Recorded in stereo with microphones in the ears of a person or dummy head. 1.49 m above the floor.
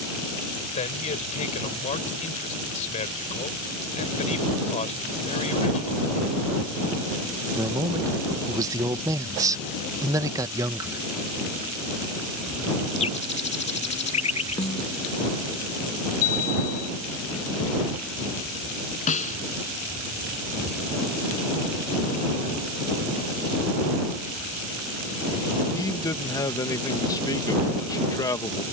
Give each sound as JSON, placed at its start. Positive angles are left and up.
{"t": 0.8, "sound": "a man speaking", "side_deg": 40}
{"t": 7.6, "sound": "a man speaking", "side_deg": -15}
{"t": 13.0, "sound": "a bird", "side_deg": 35}
{"t": 14.6, "sound": "a snare drum", "side_deg": 25}
{"t": 16.2, "sound": "a chime", "side_deg": 75}
{"t": 19.1, "sound": "a snare drum", "side_deg": 40}
{"t": 25.7, "sound": "a man speaking", "side_deg": 20}